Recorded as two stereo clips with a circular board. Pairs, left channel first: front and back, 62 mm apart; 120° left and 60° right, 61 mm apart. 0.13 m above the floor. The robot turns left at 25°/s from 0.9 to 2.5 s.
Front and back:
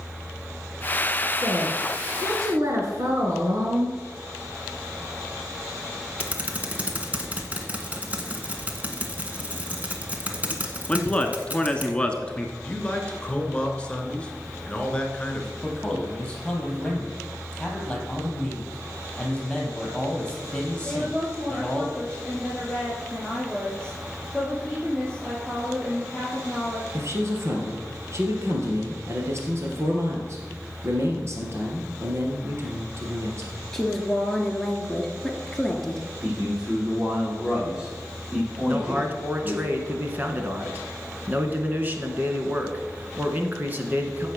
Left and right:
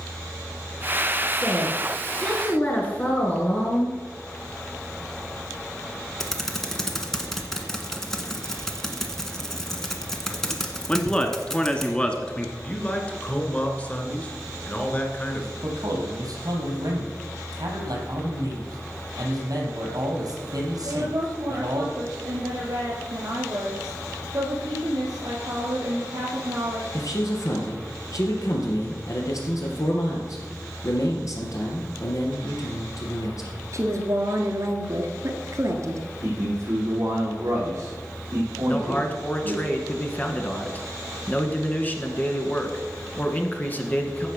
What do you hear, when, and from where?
1.3 s a woman speaking: 150° right, 2 m; by 3.9 s straight behind, 2 m
6.2 s typing on a keyboard: 165° right, 1.6 m
10.9 s a man speaking: 60° left, 1.2 m
12.6 s a man speaking: 65° left, 1.9 m
15.6 s a man speaking: 75° right, 3.5 m
20.9 s a woman speaking: 75° right, 6.5 m
26.9 s a man speaking: 145° left, 3.5 m
33.7 s a woman speaking: 80° right, 2 m
36.2 s a man speaking: 100° right, 7 m
38.7 s a man speaking: 155° left, 1.7 m